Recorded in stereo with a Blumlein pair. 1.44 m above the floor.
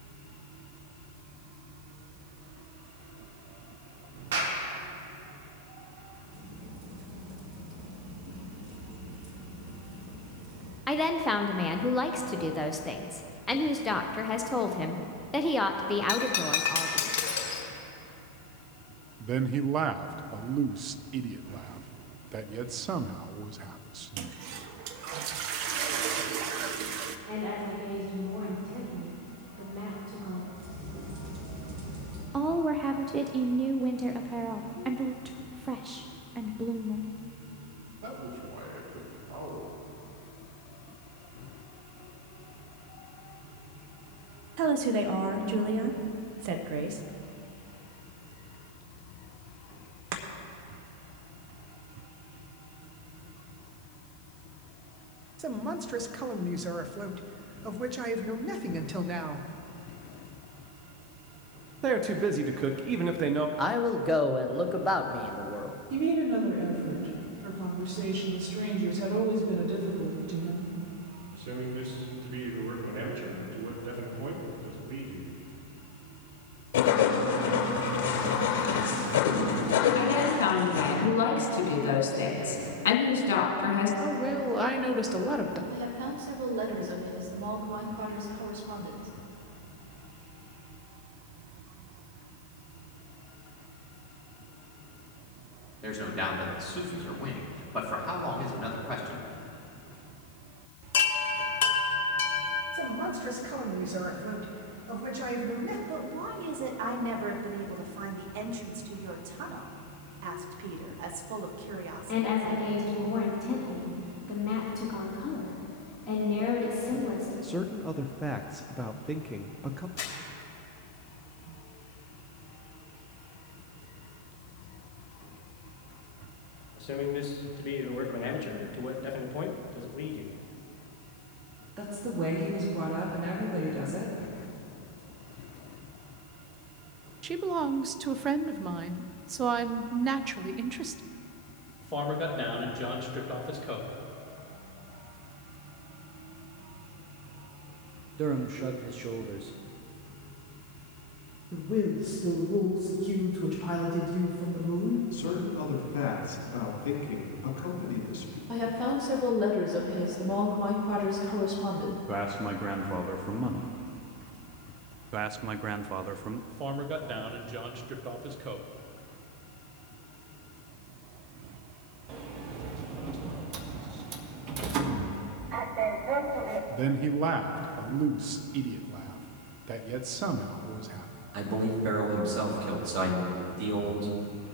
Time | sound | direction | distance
4.3 | a clap | 60° right | 1.6 m
6.2 | a crack | 15° right | 4 m
10.9 | a woman speaking | 10° left | 0.8 m
16.1 | breaking glass | 50° left | 1.7 m
19.2 | a man speaking | 30° right | 0.5 m
24.2 | a toilet flushing | 45° right | 0.6 m
27.3 | a woman speaking | 45° right | 4.5 m
30.5 | a crack | 40° right | 3 m
32.3 | a woman speaking | 10° right | 0.6 m
38.0 | a man speaking | 55° right | 3 m
44.6 | a woman speaking | 45° right | 1.0 m
50.1 | chopping | 45° right | 1.1 m
55.4 | a man speaking | 15° right | 1.0 m
61.8 | a man speaking | 30° right | 0.6 m
63.6 | a man speaking | 5° left | 1.0 m
65.9 | a woman speaking | 45° right | 4 m
71.3 | a man speaking | 55° right | 3.5 m
76.7 | writing | 55° left | 3 m
80.0 | a woman speaking | 55° left | 2.5 m
84.0 | a woman speaking | 5° right | 1.1 m
85.7 | a woman speaking | 60° right | 1.4 m
95.8 | a man speaking | 5° left | 3 m
100.9 | a chime | 50° left | 1.1 m
102.7 | a man speaking | 65° right | 4 m
105.9 | a woman speaking | 55° right | 1.3 m
112.1 | a woman speaking | 5° left | 3 m
117.4 | a man speaking | straight ahead | 0.6 m
120.0 | crumpling | 35° left | 3 m
126.8 | a man speaking | 35° left | 1.5 m
131.8 | a woman speaking | 20° right | 2 m
137.2 | a woman speaking | 25° right | 0.6 m
141.8 | a man speaking | straight ahead | 2 m
148.2 | a man speaking | 30° right | 0.6 m
151.5 | a man speaking | straight ahead | 1.9 m
155.1 | a man speaking | 55° left | 2.5 m
158.5 | a woman speaking | 5° right | 1.5 m
162.1 | a man speaking | 10° right | 0.9 m
165.1 | a man speaking | 35° right | 0.5 m
166.5 | a man speaking | 30° right | 1.2 m
172.1 | a sliding door | 35° right | 0.9 m
176.7 | a man speaking | 40° right | 0.8 m
181.3 | a man speaking | 40° right | 2 m